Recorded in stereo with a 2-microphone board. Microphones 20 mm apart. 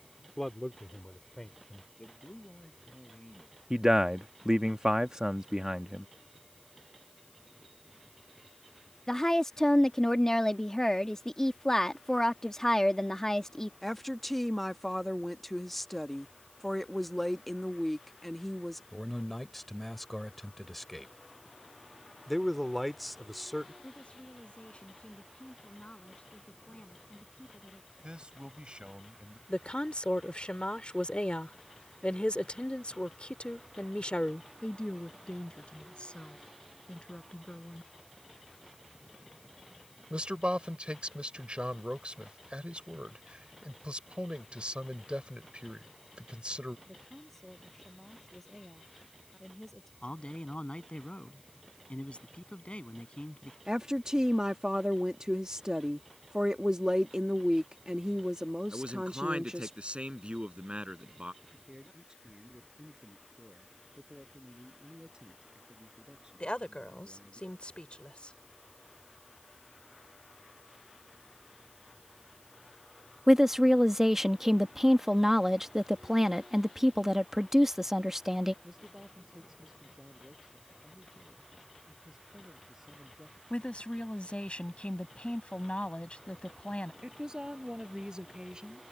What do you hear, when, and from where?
0.4 s a man speaking: 15° left (ahead or behind); by 1.8 s 30° left (ahead or behind)
1.9 s a man speaking: 85° left
3.7 s a man speaking: 35° right (ahead or behind)
9.1 s a woman speaking: 30° left (ahead or behind)
13.8 s a woman speaking: 10° left (ahead or behind)
18.9 s a man speaking: 10° left (ahead or behind)
22.3 s a man speaking: centre (ahead or behind)
23.8 s a woman speaking: 80° left
28.0 s a man speaking: 55° right (ahead or behind)
29.5 s a woman speaking: 70° left (ahead or behind)
34.6 s a woman speaking: 65° left (ahead or behind)
40.1 s a man speaking: 70° right (ahead or behind)
46.9 s a woman speaking: 15° left (ahead or behind)
50.0 s a man speaking: 75° left (ahead or behind)
53.7 s a woman speaking: 40° right (ahead or behind)
58.7 s a man speaking: 75° right (ahead or behind)
61.4 s a man speaking: 45° right (ahead or behind)
66.4 s a woman speaking: 65° left (ahead or behind)
73.3 s a woman speaking: 20° right (ahead or behind)
78.6 s a man speaking: 15° right (ahead or behind)
83.5 s a woman speaking: 75° left (ahead or behind)
87.0 s a woman speaking: 40° right (ahead or behind)